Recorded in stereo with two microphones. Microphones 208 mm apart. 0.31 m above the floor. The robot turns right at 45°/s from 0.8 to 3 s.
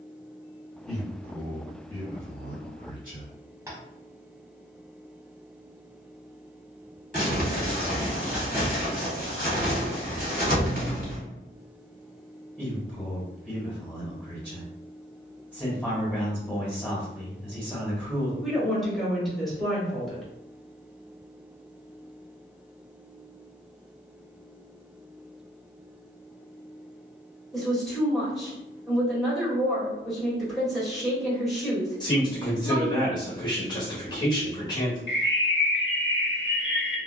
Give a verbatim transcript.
Impor il lavoro precedente. You poor, beautiful little creature, said Farmer Brown's boy softly as he saw the cruel... We don't want to go into this blindfolded. This was too much, and with another roar, which made the princess shake in her shoes... Seems to consider that a sufficient justification for canceling...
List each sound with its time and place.
0.9 s a man speaking: 170° left, 1.9 m; by 3.4 s 90° right, 1.9 m
3.7 s tapping: 15° right (ahead or behind), 0.7 m
7.1 s crumpling: 35° right (ahead or behind), 1.3 m
12.6 s a man speaking: 10° left (ahead or behind), 1.5 m
18.4 s a woman speaking: centre (ahead or behind), 1.0 m
27.5 s a woman speaking: centre (ahead or behind), 1.5 m
32.0 s a man speaking: 20° left (ahead or behind), 1.0 m
35.1 s a bird: 65° left (ahead or behind), 0.5 m